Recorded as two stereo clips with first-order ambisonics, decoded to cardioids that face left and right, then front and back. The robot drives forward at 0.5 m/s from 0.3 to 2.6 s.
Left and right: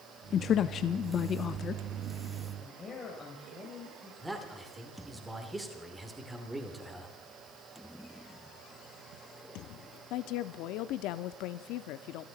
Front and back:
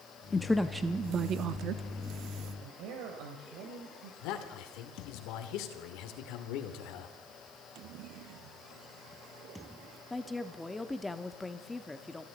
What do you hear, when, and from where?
0.3 s a man speaking: 60° left, 0.6 m; by 1.8 s 155° left, 0.8 m
2.6 s a man speaking: 165° left, 3 m
4.2 s a man speaking: 10° right, 2.5 m
10.1 s a woman speaking: 80° left, 0.9 m